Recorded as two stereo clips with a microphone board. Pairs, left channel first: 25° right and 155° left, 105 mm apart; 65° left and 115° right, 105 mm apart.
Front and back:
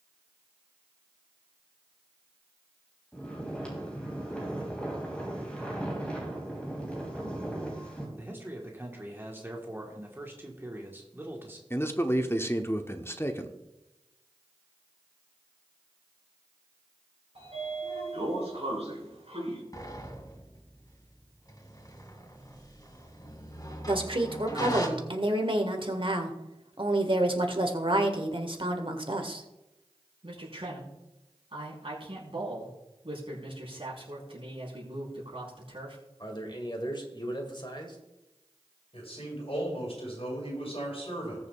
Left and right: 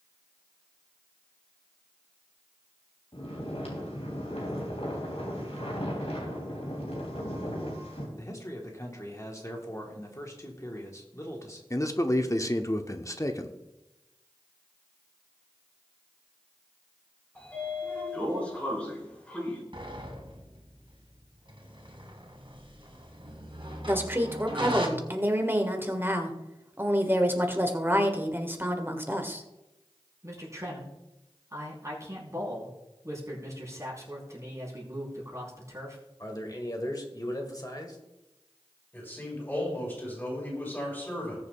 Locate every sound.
3.1 s snoring: 60° left, 3 m
8.2 s a man speaking: 105° left, 1.5 m
11.7 s a man speaking: 30° left, 0.9 m
17.4 s a sliding door: 145° left, 4 m
19.7 s a sliding door: 75° right, 2 m
23.9 s a woman speaking: straight behind, 1.5 m
30.2 s a man speaking: 175° right, 4.5 m
36.2 s a man speaking: 20° left, 2 m
38.9 s a man speaking: 5° right, 5 m